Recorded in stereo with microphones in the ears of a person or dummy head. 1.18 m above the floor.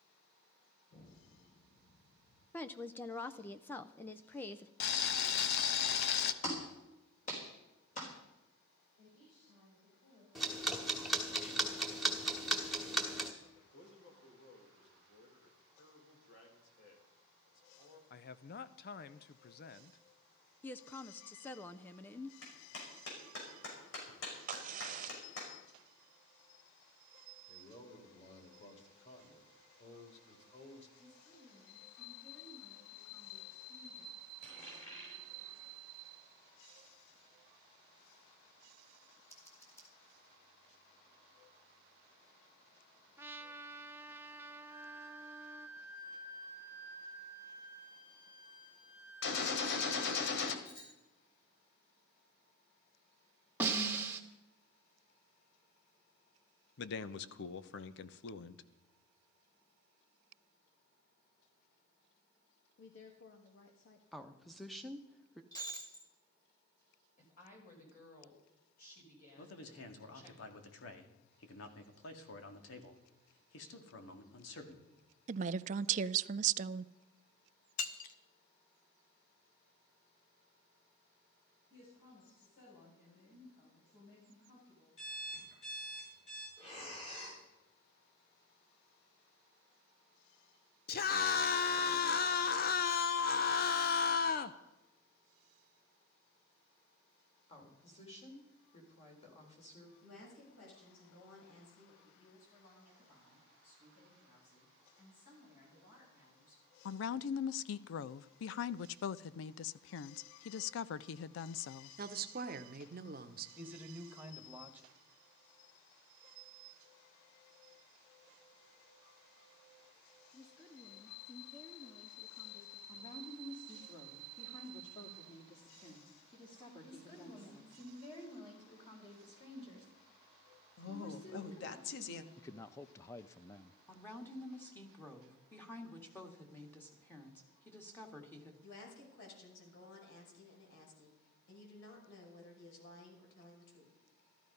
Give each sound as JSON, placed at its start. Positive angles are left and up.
{"t": 0.9, "sound": "an explosion", "side_deg": 65, "distance_m": 8.5}
{"t": 2.5, "sound": "a woman speaking", "side_deg": 10, "distance_m": 0.6}
{"t": 4.8, "sound": "boiling", "side_deg": 65, "distance_m": 1.1}
{"t": 6.4, "sound": "a clap", "side_deg": 45, "distance_m": 4.5}
{"t": 9.0, "sound": "a woman speaking", "side_deg": 85, "distance_m": 5.5}
{"t": 10.3, "sound": "ticking", "side_deg": -5, "distance_m": 1.7}
{"t": 13.4, "sound": "a man speaking", "side_deg": 70, "distance_m": 4.5}
{"t": 18.1, "sound": "a man speaking", "side_deg": 50, "distance_m": 0.6}
{"t": 20.6, "sound": "a woman speaking", "side_deg": 15, "distance_m": 0.6}
{"t": 22.4, "sound": "a clap", "side_deg": 80, "distance_m": 6.0}
{"t": 24.5, "sound": "a crack", "side_deg": -45, "distance_m": 1.1}
{"t": 27.5, "sound": "a man speaking", "side_deg": 40, "distance_m": 3.5}
{"t": 31.0, "sound": "a woman speaking", "side_deg": 20, "distance_m": 6.0}
{"t": 34.4, "sound": "a dropped coin", "side_deg": 30, "distance_m": 9.0}
{"t": 39.3, "sound": "scissors", "side_deg": 10, "distance_m": 2.5}
{"t": 43.2, "sound": "a trumpet", "side_deg": -10, "distance_m": 0.6}
{"t": 44.7, "sound": "a flute", "side_deg": 85, "distance_m": 8.0}
{"t": 49.2, "sound": "a gunshot", "side_deg": 65, "distance_m": 1.8}
{"t": 50.6, "sound": "a bicycle bell", "side_deg": 70, "distance_m": 9.0}
{"t": 53.6, "sound": "a snare drum", "side_deg": -10, "distance_m": 1.5}
{"t": 56.8, "sound": "a man speaking", "side_deg": 65, "distance_m": 0.9}
{"t": 62.8, "sound": "a woman speaking", "side_deg": 70, "distance_m": 1.6}
{"t": 64.1, "sound": "a woman speaking", "side_deg": 0, "distance_m": 1.1}
{"t": 65.5, "sound": "breaking glass", "side_deg": 20, "distance_m": 2.0}
{"t": 67.2, "sound": "a woman speaking", "side_deg": 50, "distance_m": 5.5}
{"t": 69.4, "sound": "a man speaking", "side_deg": 75, "distance_m": 2.0}
{"t": 75.3, "sound": "a woman speaking", "side_deg": -45, "distance_m": 0.5}
{"t": 77.8, "sound": "breaking glass", "side_deg": 50, "distance_m": 0.9}
{"t": 81.7, "sound": "a woman speaking", "side_deg": 55, "distance_m": 7.0}
{"t": 85.0, "sound": "an alarm clock", "side_deg": 40, "distance_m": 9.5}
{"t": 86.6, "sound": "breathing", "side_deg": 35, "distance_m": 6.0}
{"t": 90.9, "sound": "a scream", "side_deg": 45, "distance_m": 0.7}
{"t": 97.5, "sound": "a woman speaking", "side_deg": 40, "distance_m": 3.5}
{"t": 100.0, "sound": "a woman speaking", "side_deg": 80, "distance_m": 5.5}
{"t": 102.0, "sound": "a woman speaking", "side_deg": 55, "distance_m": 9.0}
{"t": 106.8, "sound": "a woman speaking", "side_deg": 80, "distance_m": 0.6}
{"t": 112.0, "sound": "a woman speaking", "side_deg": -50, "distance_m": 1.0}
{"t": 113.6, "sound": "a man speaking", "side_deg": -10, "distance_m": 1.5}
{"t": 120.3, "sound": "a woman speaking", "side_deg": 20, "distance_m": 1.8}
{"t": 122.9, "sound": "a woman speaking", "side_deg": 35, "distance_m": 2.5}
{"t": 126.8, "sound": "a woman speaking", "side_deg": 30, "distance_m": 3.5}
{"t": 130.8, "sound": "a woman speaking", "side_deg": 75, "distance_m": 1.4}
{"t": 132.4, "sound": "a man speaking", "side_deg": 15, "distance_m": 0.7}
{"t": 133.9, "sound": "a woman speaking", "side_deg": 10, "distance_m": 1.8}
{"t": 138.6, "sound": "a woman speaking", "side_deg": 70, "distance_m": 6.5}